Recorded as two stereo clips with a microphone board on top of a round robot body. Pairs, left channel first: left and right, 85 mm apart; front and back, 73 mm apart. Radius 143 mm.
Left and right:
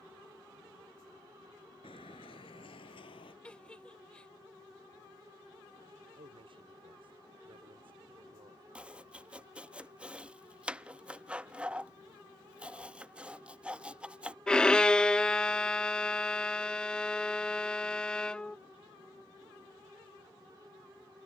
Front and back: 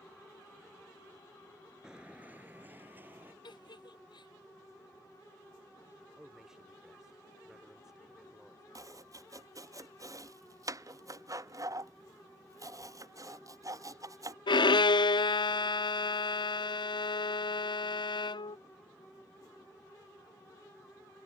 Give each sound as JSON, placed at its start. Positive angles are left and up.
{"t": 1.8, "sound": "footsteps", "azimuth_deg": 100}
{"t": 3.4, "sound": "a giggle", "azimuth_deg": 10}
{"t": 6.2, "sound": "a man speaking", "azimuth_deg": -95}
{"t": 8.8, "sound": "chopping", "azimuth_deg": -165}
{"t": 14.5, "sound": "a violin", "azimuth_deg": 10}